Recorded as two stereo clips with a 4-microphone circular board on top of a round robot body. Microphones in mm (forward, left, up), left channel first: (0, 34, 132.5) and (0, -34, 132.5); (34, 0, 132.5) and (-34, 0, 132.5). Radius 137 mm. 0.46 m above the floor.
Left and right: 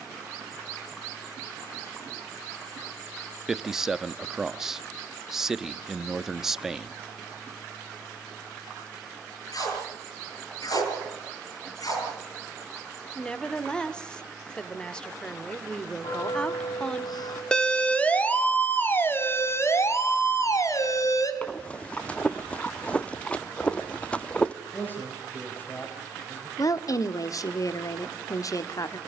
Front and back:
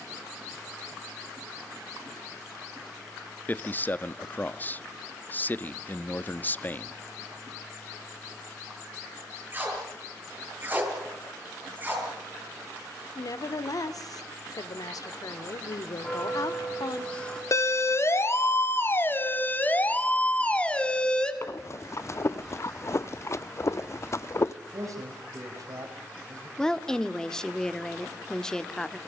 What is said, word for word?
fifty-seven across. City in northern Spain. Nevertheless, said the Master Colonel, we will go out on... Well, anyway, she reiterated when she had caught her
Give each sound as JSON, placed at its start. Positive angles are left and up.
{"t": 3.5, "sound": "a man speaking", "azimuth_deg": -15, "distance_m": 0.9}
{"t": 9.5, "sound": "tape being pulled", "azimuth_deg": 120, "distance_m": 8.0}
{"t": 13.2, "sound": "a woman speaking", "azimuth_deg": 15, "distance_m": 1.7}
{"t": 16.0, "sound": "a bell", "azimuth_deg": 75, "distance_m": 5.0}
{"t": 17.5, "sound": "a siren", "azimuth_deg": 15, "distance_m": 2.5}
{"t": 21.4, "sound": "breathing", "azimuth_deg": 25, "distance_m": 1.0}
{"t": 24.7, "sound": "a man speaking", "azimuth_deg": 150, "distance_m": 4.5}
{"t": 26.6, "sound": "a woman speaking", "azimuth_deg": 80, "distance_m": 1.6}